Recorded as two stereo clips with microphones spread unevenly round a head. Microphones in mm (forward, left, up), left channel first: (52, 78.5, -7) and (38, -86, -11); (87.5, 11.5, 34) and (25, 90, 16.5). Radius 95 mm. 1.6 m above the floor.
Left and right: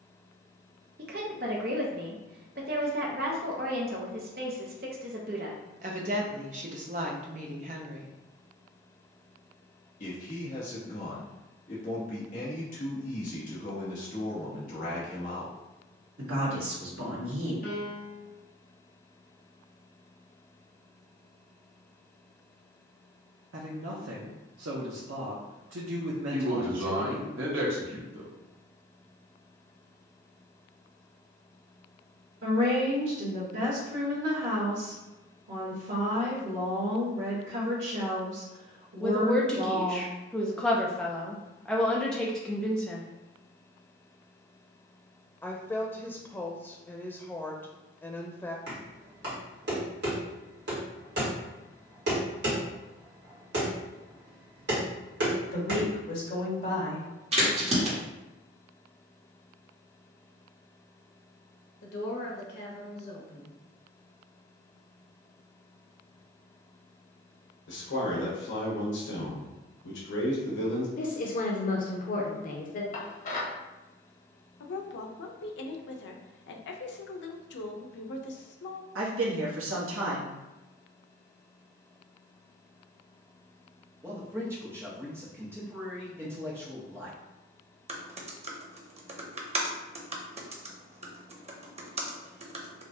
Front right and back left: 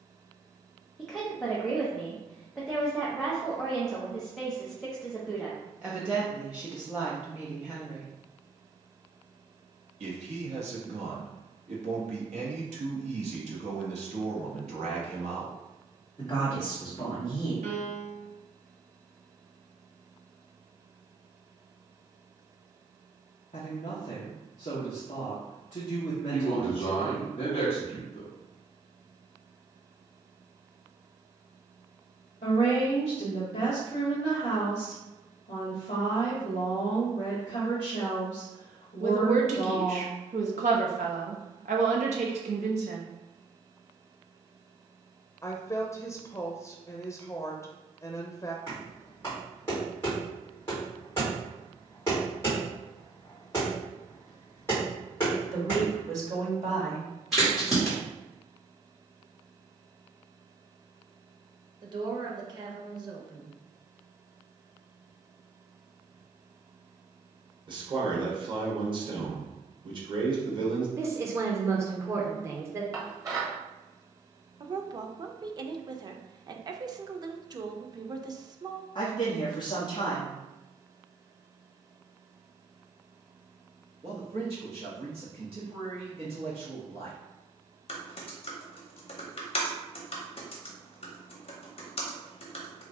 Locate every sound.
1.0 s a woman speaking: 140° right, 0.7 m
5.8 s a woman speaking: 150° right, 0.6 m
10.0 s a man speaking: 140° left, 1.2 m
16.2 s a man speaking: 125° right, 1.5 m
17.6 s a piano: 130° left, 1.0 m
23.5 s a man speaking: 105° right, 0.7 m
26.3 s a man speaking: 110° right, 1.2 m
32.4 s a woman speaking: 80° right, 1.3 m
39.0 s a woman speaking: 170° left, 0.5 m
45.4 s a woman speaking: 10° left, 0.5 m
48.7 s knocking: 125° right, 1.6 m
55.5 s a woman speaking: 135° left, 2.0 m
57.3 s a crack: 130° right, 1.4 m
61.8 s a woman speaking: 85° left, 1.1 m
67.7 s a man speaking: 85° left, 1.1 m
71.0 s a woman speaking: 65° left, 0.6 m
72.9 s dishes clattering: 70° left, 1.1 m
74.6 s a woman speaking: 75° left, 0.7 m
79.0 s a man speaking: 120° right, 1.0 m
84.0 s a man speaking: 175° right, 0.9 m
87.9 s typing on a keyboard: 45° right, 0.8 m